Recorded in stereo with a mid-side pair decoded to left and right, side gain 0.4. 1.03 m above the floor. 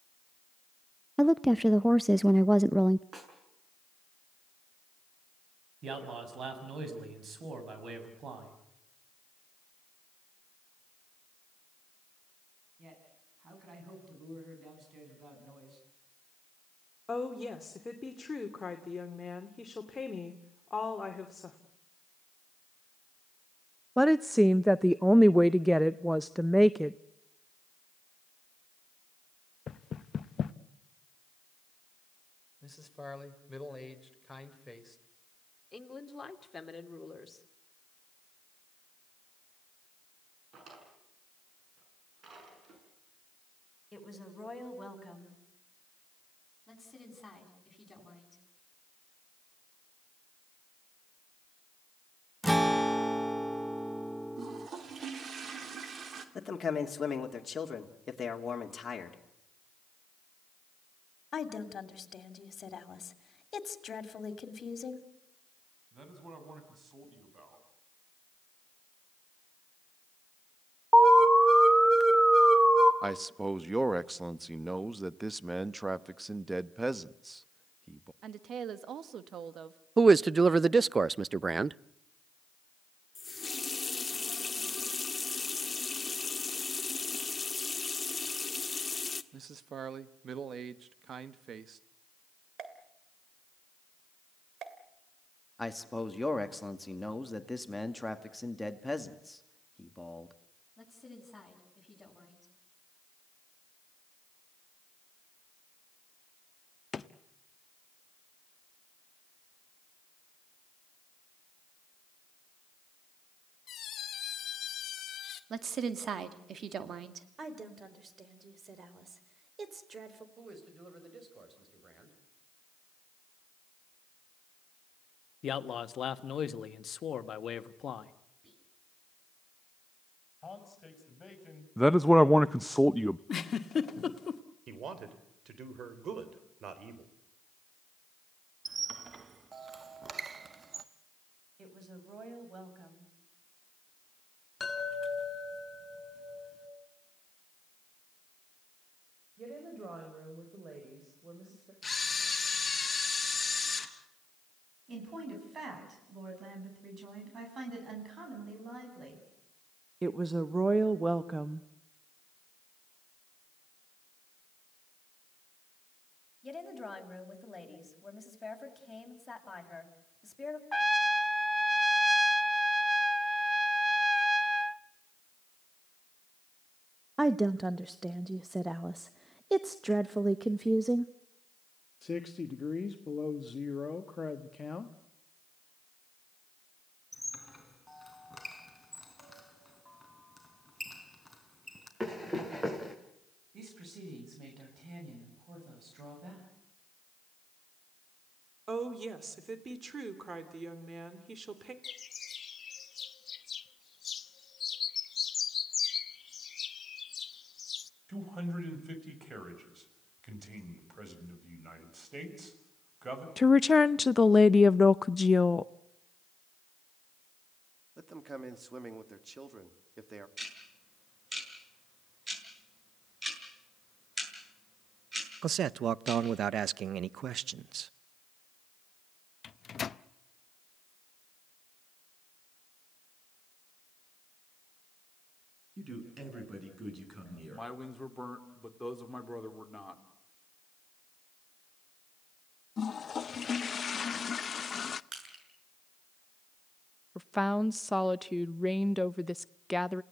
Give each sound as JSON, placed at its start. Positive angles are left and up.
{"t": 1.2, "sound": "a woman speaking", "azimuth_deg": -5, "distance_m": 0.5}
{"t": 3.1, "sound": "a snare drum", "azimuth_deg": -45, "distance_m": 7.5}
{"t": 5.8, "sound": "a man speaking", "azimuth_deg": -60, "distance_m": 6.0}
{"t": 12.8, "sound": "a man speaking", "azimuth_deg": -55, "distance_m": 8.0}
{"t": 17.1, "sound": "a woman speaking", "azimuth_deg": 30, "distance_m": 2.5}
{"t": 24.0, "sound": "a woman speaking", "azimuth_deg": -5, "distance_m": 0.6}
{"t": 29.7, "sound": "knocking", "azimuth_deg": 55, "distance_m": 0.9}
{"t": 32.6, "sound": "a man speaking", "azimuth_deg": 5, "distance_m": 3.5}
{"t": 35.7, "sound": "a woman speaking", "azimuth_deg": 20, "distance_m": 3.0}
{"t": 40.5, "sound": "a drawer", "azimuth_deg": -65, "distance_m": 6.5}
{"t": 43.9, "sound": "a woman speaking", "azimuth_deg": 5, "distance_m": 9.5}
{"t": 46.7, "sound": "a woman speaking", "azimuth_deg": 20, "distance_m": 7.0}
{"t": 52.4, "sound": "a guitar", "azimuth_deg": -10, "distance_m": 0.9}
{"t": 54.4, "sound": "a toilet flushing", "azimuth_deg": -60, "distance_m": 3.0}
{"t": 56.4, "sound": "a man speaking", "azimuth_deg": 40, "distance_m": 2.5}
{"t": 61.3, "sound": "a woman speaking", "azimuth_deg": 55, "distance_m": 3.0}
{"t": 65.9, "sound": "a man speaking", "azimuth_deg": -50, "distance_m": 5.5}
{"t": 70.9, "sound": "an alarm", "azimuth_deg": -10, "distance_m": 2.5}
{"t": 73.0, "sound": "a man speaking", "azimuth_deg": -20, "distance_m": 0.9}
{"t": 78.2, "sound": "a woman speaking", "azimuth_deg": -70, "distance_m": 1.3}
{"t": 80.0, "sound": "a man speaking", "azimuth_deg": -35, "distance_m": 0.5}
{"t": 83.2, "sound": "a running tap", "azimuth_deg": 25, "distance_m": 1.4}
{"t": 89.3, "sound": "a man speaking", "azimuth_deg": -60, "distance_m": 1.2}
{"t": 92.6, "sound": "a pop", "azimuth_deg": -65, "distance_m": 2.5}
{"t": 95.6, "sound": "a man speaking", "azimuth_deg": 10, "distance_m": 2.0}
{"t": 100.8, "sound": "a woman speaking", "azimuth_deg": 15, "distance_m": 7.5}
{"t": 106.9, "sound": "a drawer", "azimuth_deg": 35, "distance_m": 1.1}
{"t": 113.7, "sound": "a squeak", "azimuth_deg": 70, "distance_m": 1.6}
{"t": 115.5, "sound": "a woman speaking", "azimuth_deg": -65, "distance_m": 2.0}
{"t": 117.4, "sound": "a woman speaking", "azimuth_deg": -50, "distance_m": 4.0}
{"t": 120.4, "sound": "a man speaking", "azimuth_deg": -50, "distance_m": 6.0}
{"t": 125.4, "sound": "a man speaking", "azimuth_deg": 60, "distance_m": 1.4}
{"t": 128.4, "sound": "whispering", "azimuth_deg": -35, "distance_m": 9.0}
{"t": 130.4, "sound": "a man speaking", "azimuth_deg": 30, "distance_m": 5.5}
{"t": 131.8, "sound": "a man speaking", "azimuth_deg": 0, "distance_m": 0.6}
{"t": 133.3, "sound": "a giggle", "azimuth_deg": 50, "distance_m": 1.7}
{"t": 134.7, "sound": "a man speaking", "azimuth_deg": -65, "distance_m": 3.5}
{"t": 138.7, "sound": "a squeak", "azimuth_deg": -45, "distance_m": 1.3}
{"t": 141.6, "sound": "a woman speaking", "azimuth_deg": -60, "distance_m": 5.5}
{"t": 144.6, "sound": "a chime", "azimuth_deg": 30, "distance_m": 6.0}
{"t": 149.4, "sound": "a woman speaking", "azimuth_deg": -50, "distance_m": 5.5}
{"t": 151.8, "sound": "a camera shutter", "azimuth_deg": 25, "distance_m": 3.0}
{"t": 154.9, "sound": "a woman speaking", "azimuth_deg": -55, "distance_m": 10.0}
{"t": 160.0, "sound": "a woman speaking", "azimuth_deg": -30, "distance_m": 1.0}
{"t": 166.4, "sound": "a woman speaking", "azimuth_deg": 20, "distance_m": 6.0}
{"t": 170.7, "sound": "a trumpet", "azimuth_deg": 0, "distance_m": 0.7}
{"t": 177.2, "sound": "a woman speaking", "azimuth_deg": -15, "distance_m": 0.9}
{"t": 182.0, "sound": "a man speaking", "azimuth_deg": 35, "distance_m": 1.4}
{"t": 187.1, "sound": "a squeak", "azimuth_deg": 0, "distance_m": 4.0}
{"t": 192.0, "sound": "running footsteps", "azimuth_deg": -20, "distance_m": 7.0}
{"t": 193.5, "sound": "a woman speaking", "azimuth_deg": -55, "distance_m": 7.5}
{"t": 198.7, "sound": "a woman speaking", "azimuth_deg": -45, "distance_m": 3.0}
{"t": 201.8, "sound": "a bird", "azimuth_deg": 50, "distance_m": 0.7}
{"t": 208.1, "sound": "a man speaking", "azimuth_deg": -40, "distance_m": 6.5}
{"t": 213.4, "sound": "a woman speaking", "azimuth_deg": 30, "distance_m": 0.5}
{"t": 218.0, "sound": "a man speaking", "azimuth_deg": -30, "distance_m": 2.5}
{"t": 220.4, "sound": "ticking", "azimuth_deg": -25, "distance_m": 8.0}
{"t": 225.4, "sound": "a man speaking", "azimuth_deg": -70, "distance_m": 0.5}
{"t": 229.4, "sound": "a microwave", "azimuth_deg": 50, "distance_m": 0.6}
{"t": 235.8, "sound": "a man speaking", "azimuth_deg": -35, "distance_m": 9.0}
{"t": 237.5, "sound": "a man speaking", "azimuth_deg": 0, "distance_m": 4.0}
{"t": 242.8, "sound": "a toilet flushing", "azimuth_deg": 45, "distance_m": 0.7}
{"t": 245.1, "sound": "crushing", "azimuth_deg": -55, "distance_m": 6.5}
{"t": 247.2, "sound": "a woman speaking", "azimuth_deg": 0, "distance_m": 0.6}